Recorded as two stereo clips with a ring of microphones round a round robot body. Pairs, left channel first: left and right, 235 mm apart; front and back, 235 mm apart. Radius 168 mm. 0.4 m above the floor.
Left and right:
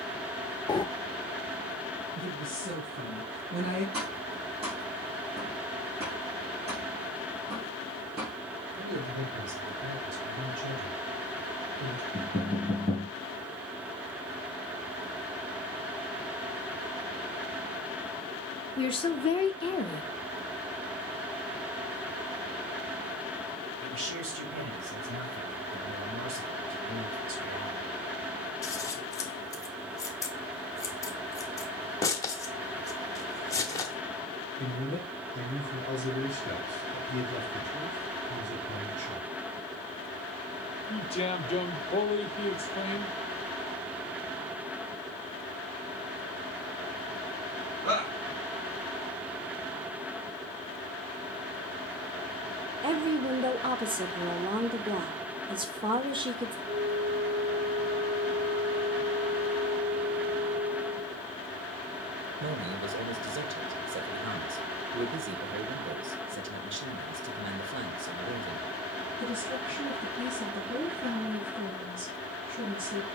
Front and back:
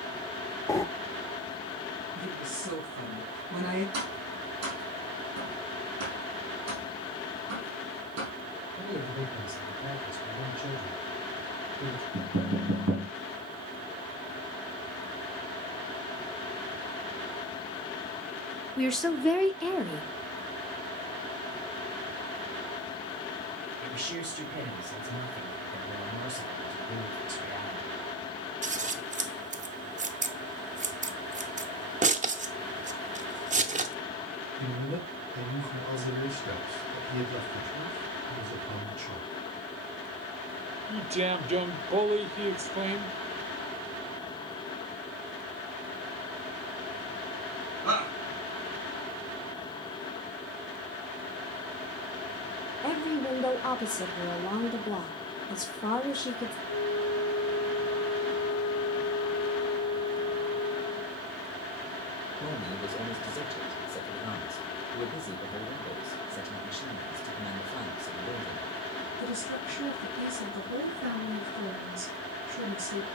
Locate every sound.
0.7 s breathing: 50° left, 0.6 m
2.1 s a woman speaking: 150° right, 3.5 m
3.9 s tapping: 165° right, 4.5 m
8.8 s a man speaking: 105° right, 2 m
12.1 s knocking: 165° right, 3 m
18.8 s a woman speaking: 85° left, 0.8 m
23.8 s a man speaking: 120° right, 3 m
28.6 s scissors: 155° left, 0.8 m
34.6 s a man speaking: 145° right, 5 m
40.9 s a man speaking: 140° left, 0.9 m
47.8 s a shout: 140° right, 4.5 m
52.8 s a woman speaking: 50° right, 0.9 m
56.6 s a flute: 160° right, 1.9 m
62.4 s a man speaking: 75° right, 1.2 m
69.2 s a woman speaking: 165° right, 4.5 m